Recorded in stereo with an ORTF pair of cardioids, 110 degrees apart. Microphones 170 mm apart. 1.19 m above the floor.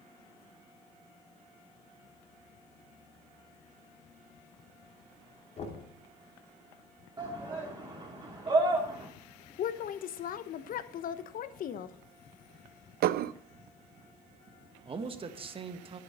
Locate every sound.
5.6 s knocking: 40° left, 2.5 m
7.2 s a shout: 25° right, 2.5 m
9.6 s a woman speaking: 55° left, 1.1 m
13.0 s dishes clattering: 65° right, 0.5 m
14.8 s a man speaking: 35° right, 1.5 m